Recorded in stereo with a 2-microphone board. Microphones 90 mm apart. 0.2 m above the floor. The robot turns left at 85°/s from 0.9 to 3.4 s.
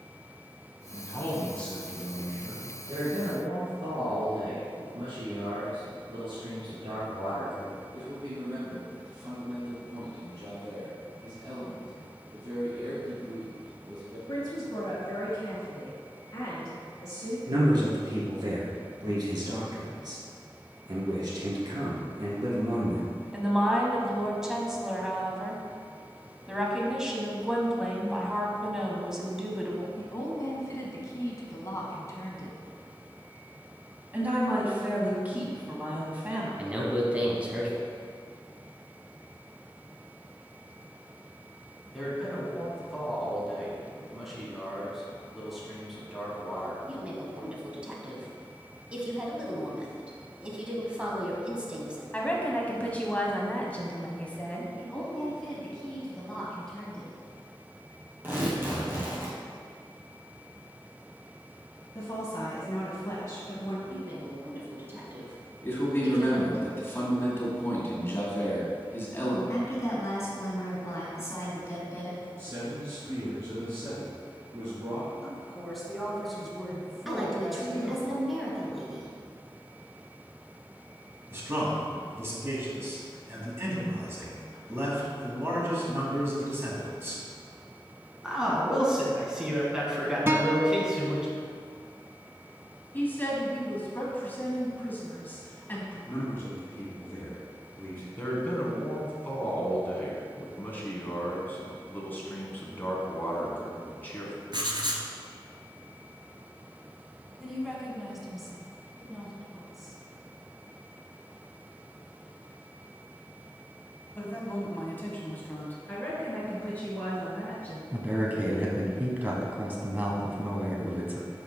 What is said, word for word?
How long was it? They're gonna warm fall like mushy yards, little streams of dark water. It will be remembered that the fundamental point in Javert, his element, the very air he breathed, was the Prince was brought up very carefully, and as soon numbers of the people there believed his doctrines, and wished him to come and live among them. In the mind of the Lord Chancellor, however, the recognition of Gwynplaine by Hardquanonne was indubitable. The old man fitted the key to the lock and turned it. And I might fairly keep for my own family. And no good thing is hurting. There had been a warm thaw all day, mushy yards, little streams of dark water. You make a wonderful detective. If you had a little more method, if you didn't follow your instincts. I reckon I can put you wise on that, gentleman, he said. The old man fitted the key to the lock and turned it. The false eye is not a flesh, but one. You make a wonderful detective. It will be remembered that the fundamental point in Javert is element. After that last glimmer of light beside the dead bed. Seven spears of the seven was brought. Of course, the officers were. I like to be treated as an American lady. The strong, the sagacious, and the enterprising left the largest numbers of descendants. Ah, Wilson, I see you have not forgotten the little case in which he said he was representing prisoners, and members of the people there believed there had been a warm thaw all day, with mushy yards, little streams of dark water, cheerful. Then he recognized himself, not at once. But at that moment my attention was drawn. I reckon I can put you wise on that, Jim. A barricade had been heaped up across the mouth of nowhere with its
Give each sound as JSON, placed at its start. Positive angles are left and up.
{"t": 0.9, "sound": "a man speaking", "azimuth_deg": 80, "distance_m": 1.4}
{"t": 2.9, "sound": "a man speaking", "azimuth_deg": -50, "distance_m": 2.0}
{"t": 7.9, "sound": "a man speaking", "side_deg": -45, "distance_m": 2.5}
{"t": 14.3, "sound": "a man speaking", "side_deg": 40, "distance_m": 2.0}
{"t": 17.5, "sound": "a man speaking", "side_deg": -50, "distance_m": 2.5}
{"t": 23.3, "sound": "a woman speaking", "side_deg": -5, "distance_m": 1.1}
{"t": 30.0, "sound": "a woman speaking", "side_deg": 40, "distance_m": 1.3}
{"t": 34.1, "sound": "a woman speaking", "side_deg": -20, "distance_m": 1.7}
{"t": 36.6, "sound": "a man speaking", "side_deg": -15, "distance_m": 1.2}
{"t": 41.9, "sound": "a man speaking", "side_deg": -5, "distance_m": 2.0}
{"t": 46.9, "sound": "a woman speaking", "side_deg": -15, "distance_m": 1.2}
{"t": 52.1, "sound": "a woman speaking", "side_deg": 15, "distance_m": 1.0}
{"t": 54.8, "sound": "a woman speaking", "side_deg": 10, "distance_m": 1.2}
{"t": 58.2, "sound": "tearing paper", "side_deg": -25, "distance_m": 2.0}
{"t": 62.0, "sound": "a woman speaking", "side_deg": 35, "distance_m": 1.2}
{"t": 63.9, "sound": "a woman speaking", "side_deg": -25, "distance_m": 2.5}
{"t": 65.6, "sound": "a man speaking", "side_deg": 25, "distance_m": 1.9}
{"t": 69.5, "sound": "a woman speaking", "side_deg": 35, "distance_m": 2.0}
{"t": 72.4, "sound": "a man speaking", "side_deg": -35, "distance_m": 2.5}
{"t": 75.2, "sound": "a woman speaking", "side_deg": 0, "distance_m": 2.0}
{"t": 77.0, "sound": "a woman speaking", "side_deg": 0, "distance_m": 2.5}
{"t": 81.3, "sound": "a man speaking", "side_deg": -30, "distance_m": 1.8}
{"t": 88.2, "sound": "a man speaking", "side_deg": -10, "distance_m": 1.5}
{"t": 90.3, "sound": "a guitar", "side_deg": -30, "distance_m": 0.6}
{"t": 92.9, "sound": "a woman speaking", "side_deg": 20, "distance_m": 1.6}
{"t": 96.0, "sound": "a man speaking", "side_deg": 25, "distance_m": 1.9}
{"t": 98.2, "sound": "a man speaking", "side_deg": 20, "distance_m": 1.5}
{"t": 104.5, "sound": "writing", "side_deg": -60, "distance_m": 0.8}
{"t": 107.4, "sound": "a woman speaking", "side_deg": 0, "distance_m": 1.6}
{"t": 114.2, "sound": "a man speaking", "side_deg": 20, "distance_m": 1.2}
{"t": 115.9, "sound": "a woman speaking", "side_deg": 15, "distance_m": 2.5}
{"t": 117.9, "sound": "a man speaking", "side_deg": -20, "distance_m": 1.1}